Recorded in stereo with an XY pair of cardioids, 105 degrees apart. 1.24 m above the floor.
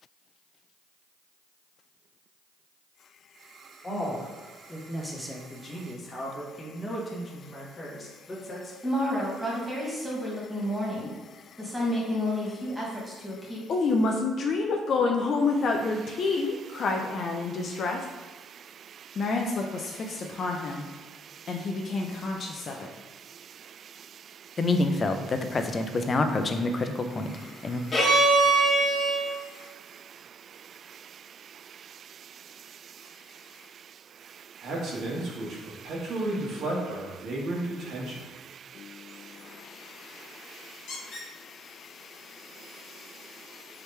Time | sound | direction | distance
3.8 | a man speaking | 25° left | 2.0 m
5.5 | a man speaking | 25° left | 1.3 m
8.8 | a woman speaking | 5° right | 1.8 m
13.7 | a woman speaking | 55° left | 0.5 m
19.1 | a woman speaking | 50° left | 0.6 m
24.6 | a man speaking | 35° left | 0.5 m
27.9 | a violin | 35° left | 1.8 m
34.6 | a man speaking | 65° right | 1.6 m
40.9 | a squeak | 70° left | 1.2 m